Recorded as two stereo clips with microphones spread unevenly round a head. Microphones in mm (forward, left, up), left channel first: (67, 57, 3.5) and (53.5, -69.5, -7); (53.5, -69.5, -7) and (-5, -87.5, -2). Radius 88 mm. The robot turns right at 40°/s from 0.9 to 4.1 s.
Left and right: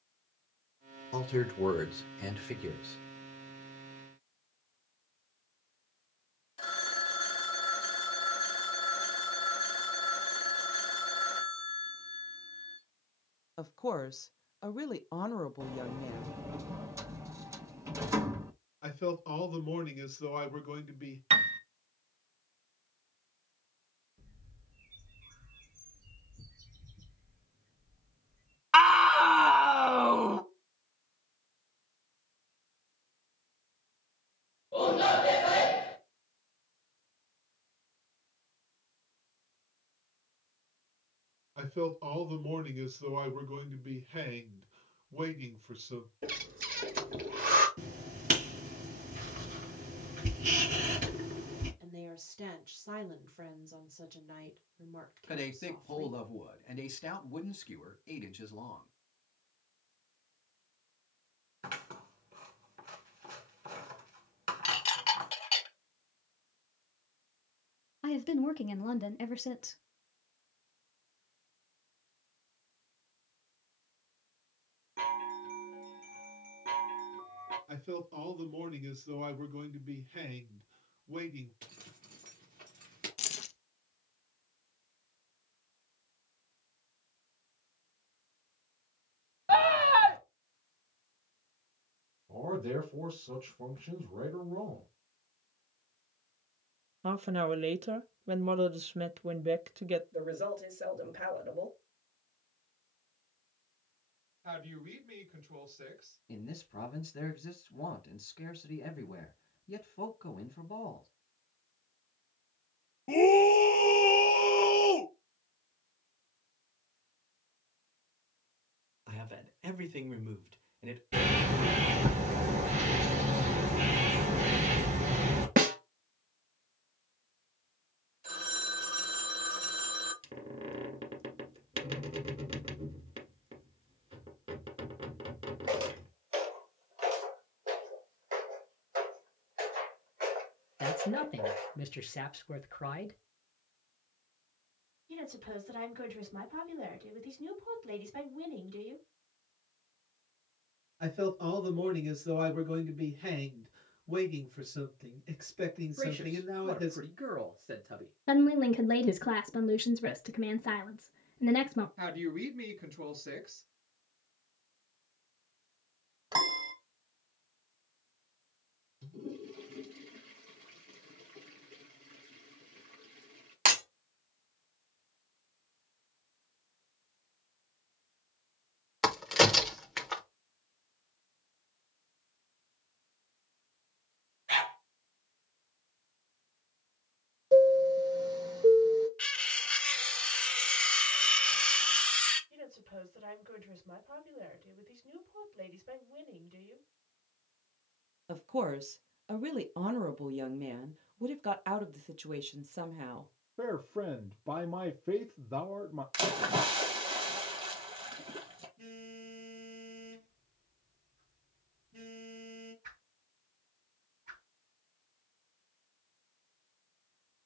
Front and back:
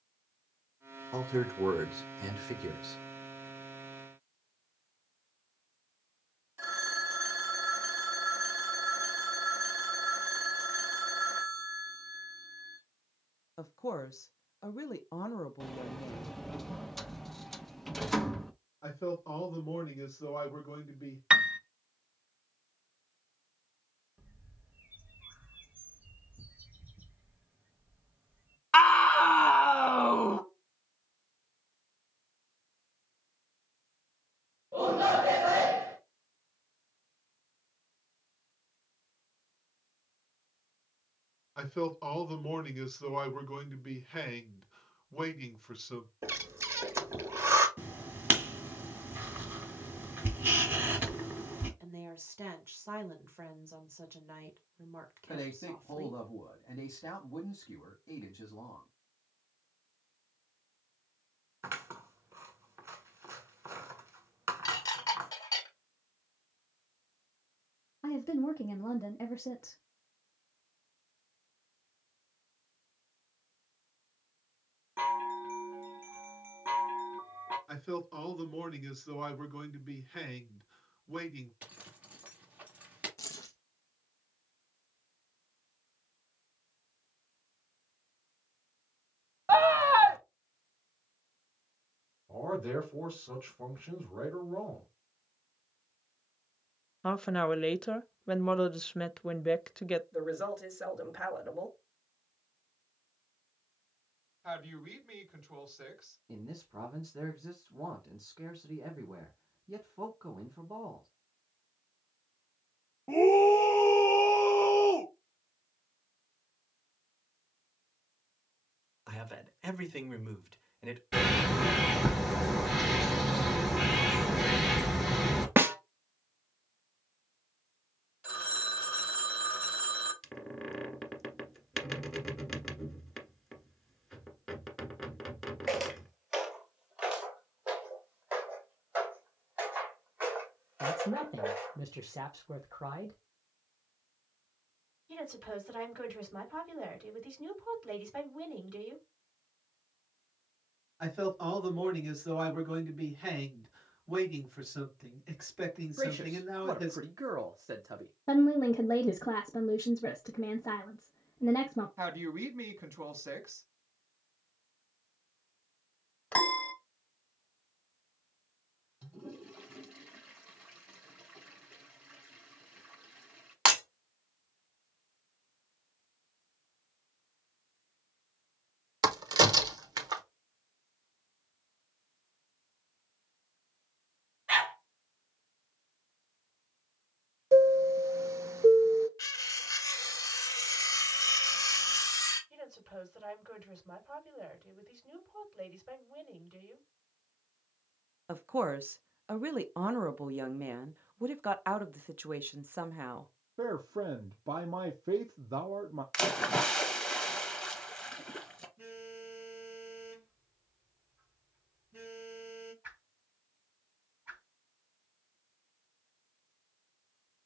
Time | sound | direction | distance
1.1 | a man speaking | 125° left | 1.2 m
6.6 | a phone ringing | 135° left | 1.1 m
13.6 | a woman speaking | 25° left | 0.6 m
15.6 | a sliding door | 75° right | 0.5 m
18.8 | a man speaking | 75° left | 1.1 m
21.3 | a piano | 90° right | 0.6 m
24.2 | a bird | 100° right | 1.3 m
28.7 | a scream | 25° right | 0.7 m
34.7 | a shout | 135° left | 1.0 m
41.6 | a man speaking | 65° right | 1.3 m
46.2 | breathing | 125° right | 1.2 m
47.8 | writing | 110° right | 1.9 m
51.8 | a woman speaking | 115° right | 1.5 m
55.3 | a man speaking | 70° left | 1.3 m
61.6 | scissors | 125° right | 1.8 m
64.7 | dishes clattering | 50° left | 1.2 m
68.0 | a woman speaking | 65° left | 0.9 m
75.0 | a chime | 105° right | 1.5 m
77.7 | a man speaking | 75° right | 2.5 m
81.6 | a zipper | 100° right | 1.9 m
83.2 | keys jangling | 70° left | 0.6 m
89.5 | a scream | 115° right | 1.6 m
92.3 | a man speaking | 100° right | 3 m
97.0 | a woman speaking | 60° right | 0.6 m
100.1 | a woman speaking | 90° right | 4.5 m
104.4 | a woman speaking | 90° right | 3.5 m
106.3 | a man speaking | 125° left | 1.2 m
113.1 | a scream | 95° left | 1.0 m
119.1 | a man speaking | 75° right | 1.8 m
121.1 | a bird | 75° right | 2.5 m
125.6 | a snare drum | 115° right | 0.8 m
128.2 | a phone ringing | 95° right | 3.5 m
130.2 | a squeak | 75° right | 1.6 m
135.7 | footsteps | 75° right | 1.3 m
140.8 | a man speaking | 130° left | 0.8 m
145.1 | a woman speaking | 90° right | 4 m
151.0 | a man speaking | 85° right | 3 m
156.0 | a man speaking | 130° right | 0.7 m
158.3 | a woman speaking | 85° left | 0.7 m
162.0 | a woman speaking | 120° right | 1.7 m
166.3 | a piano | 50° right | 1.5 m
169.0 | a toilet flushing | 95° right | 4 m
173.7 | breaking glass | 90° right | 2.5 m
179.0 | a crack | 175° left | 0.7 m
184.5 | a dog barking | 95° right | 3.5 m
187.5 | a chime | 145° right | 0.5 m
189.2 | cutlery clinking | 5° left | 1.0 m
192.5 | a woman speaking | 90° right | 5 m
198.3 | a woman speaking | 110° right | 0.8 m
203.6 | a man speaking | 165° right | 0.5 m
206.1 | a splash | 60° right | 1.5 m
208.8 | a phone buzzing | 105° right | 4 m
212.8 | a whoosh | 100° right | 2 m